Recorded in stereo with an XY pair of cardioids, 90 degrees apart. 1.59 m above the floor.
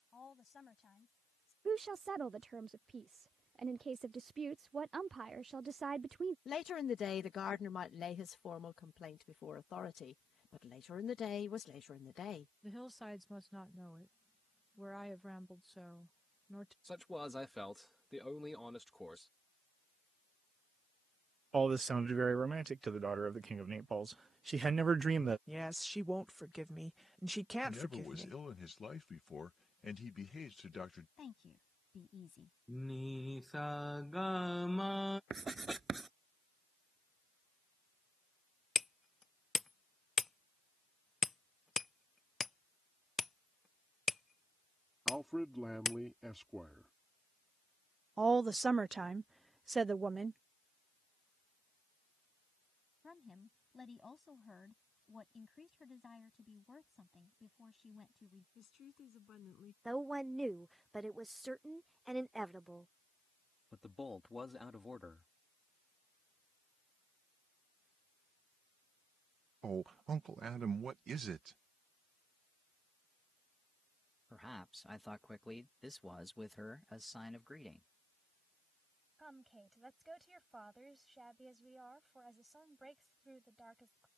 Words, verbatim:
all the summertime. Who shall settle the terms of peace? And in case of disputes, what umpire shall decide between? Later in the day, the gardener might lay his formal complaint before authority, but later in the day was later in the day. The hillsides must not know it, where I have rambled so, nor t Such was, I felt, the only honest course. All this sounded very romantic to the daughter of the King of Naples. She had never dreamed that... Yes, she won't forgive me, and she can't he forgive me. He never was ill in his life before, and he behaves to Doctor... Thank you. Be easy. Nisagama. Alfred Lamley, Esquire. All the summertime, said the woman. From him, Letty also heard what increased her desire to be worth something before she went to read. His truth is abundantly. Though one knew, but it was certain and inevitable. But the bolt was out of order. Oh, Uncle Adam, what is it? Perhaps, I thought quickly, this was, with her, a sign of greeting. Come, Kate, let's go to your father's, shabby as we are, for as the sun breaks through the darkest...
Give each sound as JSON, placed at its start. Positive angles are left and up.
{"t": 0.1, "sound": "a woman speaking", "azimuth_deg": 40}
{"t": 1.6, "sound": "a woman speaking", "azimuth_deg": -45}
{"t": 6.5, "sound": "a woman speaking", "azimuth_deg": 60}
{"t": 12.6, "sound": "a woman speaking", "azimuth_deg": -5}
{"t": 16.9, "sound": "a man speaking", "azimuth_deg": 10}
{"t": 21.5, "sound": "a man speaking", "azimuth_deg": -45}
{"t": 25.5, "sound": "a woman speaking", "azimuth_deg": -10}
{"t": 27.6, "sound": "a man speaking", "azimuth_deg": 40}
{"t": 31.2, "sound": "a woman speaking", "azimuth_deg": 50}
{"t": 32.7, "sound": "singing", "azimuth_deg": 5}
{"t": 35.3, "sound": "writing", "azimuth_deg": -50}
{"t": 38.8, "sound": "hammering", "azimuth_deg": 35}
{"t": 45.0, "sound": "a man speaking", "azimuth_deg": -5}
{"t": 48.2, "sound": "a woman speaking", "azimuth_deg": -35}
{"t": 53.0, "sound": "a woman speaking", "azimuth_deg": 30}
{"t": 58.5, "sound": "a woman speaking", "azimuth_deg": 60}
{"t": 59.9, "sound": "a woman speaking", "azimuth_deg": -15}
{"t": 63.7, "sound": "a man speaking", "azimuth_deg": 25}
{"t": 69.6, "sound": "a man speaking", "azimuth_deg": -55}
{"t": 74.3, "sound": "a man speaking", "azimuth_deg": 10}
{"t": 79.2, "sound": "a woman speaking", "azimuth_deg": -20}